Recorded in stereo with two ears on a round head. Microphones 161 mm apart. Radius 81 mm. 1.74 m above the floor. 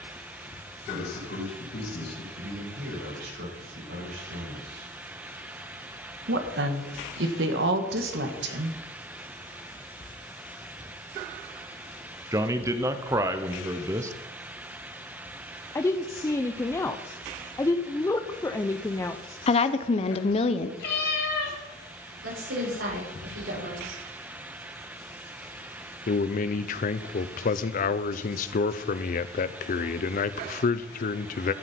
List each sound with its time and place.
0.9 s a man speaking: 65° left (ahead or behind), 5 m
2.4 s a man speaking: 80° right, 6.5 m
6.3 s a woman speaking: 65° right (ahead or behind), 1.7 m
12.3 s a man speaking: 15° right (ahead or behind), 1.0 m
15.8 s a woman speaking: 15° left (ahead or behind), 0.6 m
19.5 s a woman speaking: 35° left (ahead or behind), 0.8 m
20.8 s a cat meowing: 60° left (ahead or behind), 4.5 m
22.2 s a woman speaking: 85° right, 6 m
26.1 s a man speaking: 45° left (ahead or behind), 0.7 m